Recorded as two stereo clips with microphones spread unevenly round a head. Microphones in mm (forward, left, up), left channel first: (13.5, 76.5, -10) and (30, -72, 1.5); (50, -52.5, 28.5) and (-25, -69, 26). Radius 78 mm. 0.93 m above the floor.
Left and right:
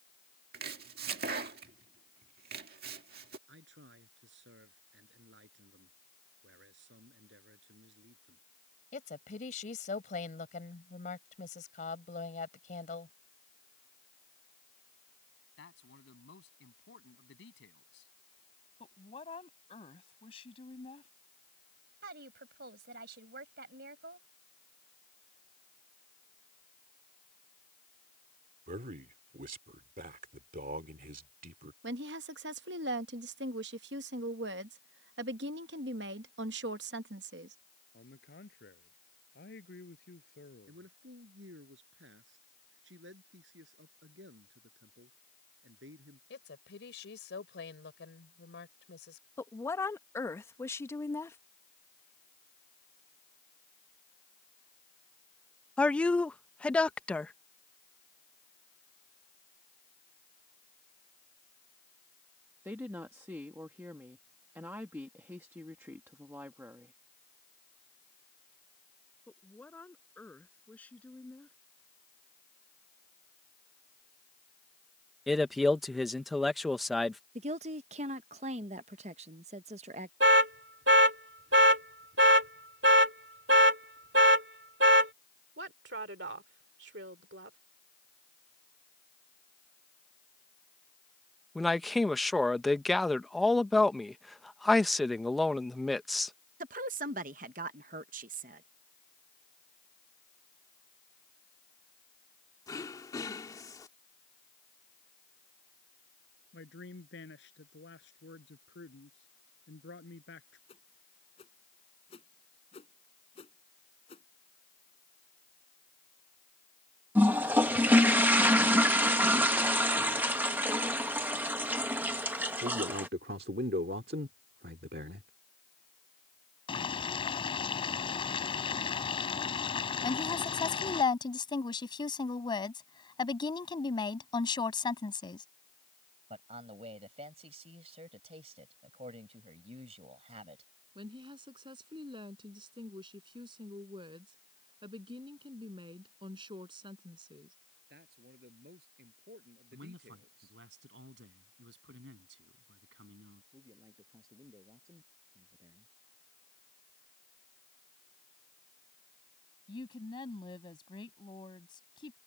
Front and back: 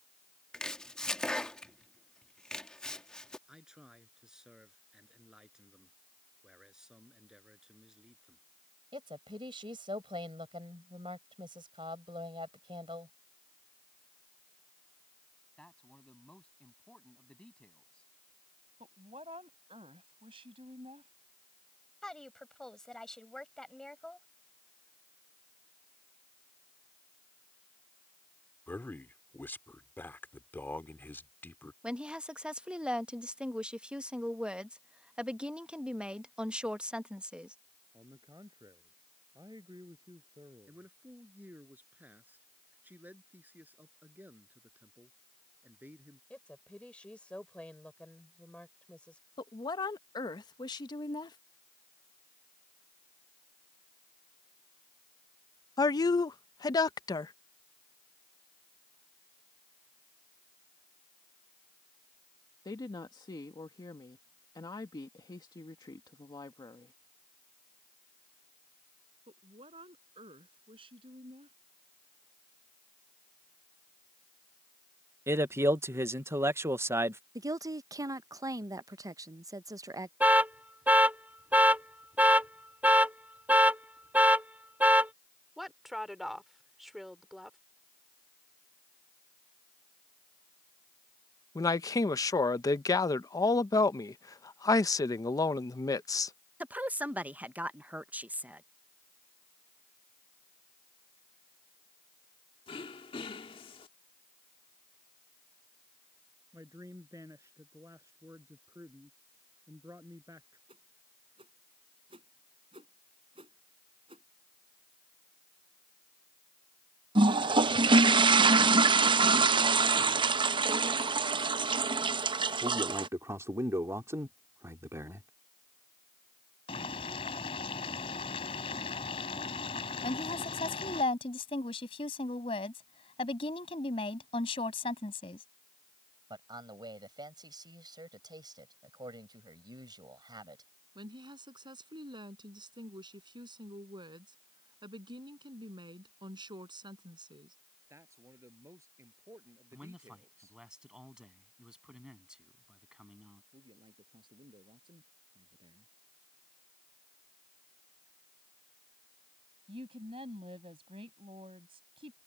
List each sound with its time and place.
0.5 s chopping: 70° right
3.5 s a man speaking: 85° right
8.9 s a woman speaking: 145° left
15.6 s a man speaking: 95° left
18.8 s a woman speaking: 155° left
22.0 s a woman speaking: 70° right
28.7 s a man speaking: 50° right
31.8 s a woman speaking: 90° right
37.9 s a man speaking: 125° left
40.7 s a man speaking: 100° right
46.3 s a woman speaking: 95° left
49.4 s a woman speaking: 30° left
55.8 s a woman speaking: 20° left
62.6 s a woman speaking: 10° right
69.3 s a woman speaking: straight behind
75.3 s a man speaking: 175° right
77.3 s a woman speaking: 130° right
80.2 s an alarm: 100° right
85.6 s a woman speaking: 80° right
91.5 s a man speaking: 10° left
96.6 s a woman speaking: 105° right
102.7 s throat clearing: 30° left
106.5 s a man speaking: 120° left
110.7 s a whoosh: 155° left
117.2 s a toilet flushing: 165° right
122.6 s a man speaking: 115° right
126.7 s boiling: 40° left
130.0 s a woman speaking: 35° left
136.3 s a man speaking: 140° right
140.9 s a woman speaking: 145° right
147.9 s a man speaking: 115° right
149.7 s a man speaking: 85° right
153.5 s a man speaking: 155° right
159.7 s a woman speaking: 160° left